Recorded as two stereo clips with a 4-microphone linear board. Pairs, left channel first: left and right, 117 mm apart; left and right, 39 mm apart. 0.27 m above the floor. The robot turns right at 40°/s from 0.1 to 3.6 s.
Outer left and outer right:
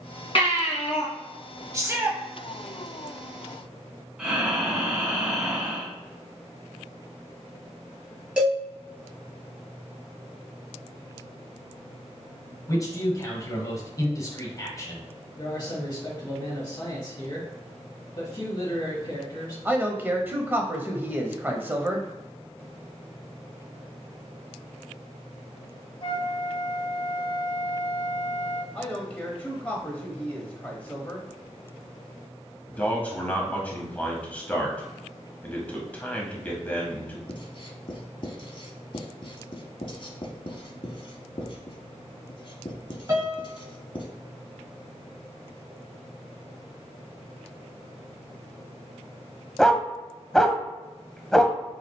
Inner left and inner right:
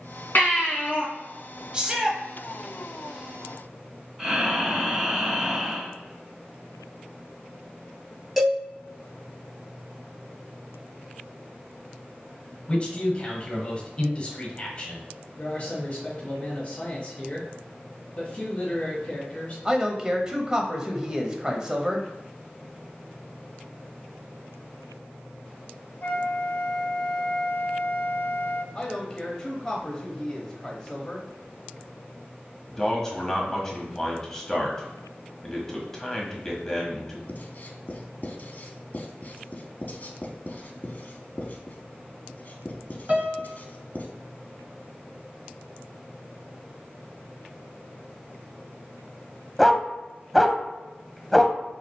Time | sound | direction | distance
0.3 | a baby crying | 50° left (ahead or behind) | 2 m
1.7 | a shout | 25° right (ahead or behind) | 1.2 m
4.2 | breathing | 5° right (ahead or behind) | 1.8 m
8.4 | a cowbell | 10° right (ahead or behind) | 2 m
12.7 | a man speaking | 30° left (ahead or behind) | 1.4 m
15.4 | a man speaking | 35° left (ahead or behind) | 1.9 m
19.6 | a man speaking | 15° right (ahead or behind) | 0.9 m
26.0 | a flute | 45° left (ahead or behind) | 0.7 m
28.7 | a man speaking | 15° left (ahead or behind) | 0.9 m
32.7 | a man speaking | 15° left (ahead or behind) | 1.3 m
37.3 | writing | 45° left (ahead or behind) | 0.8 m
43.1 | a piano | 35° right (ahead or behind) | 1.8 m
49.6 | a dog barking | 5° left (ahead or behind) | 0.5 m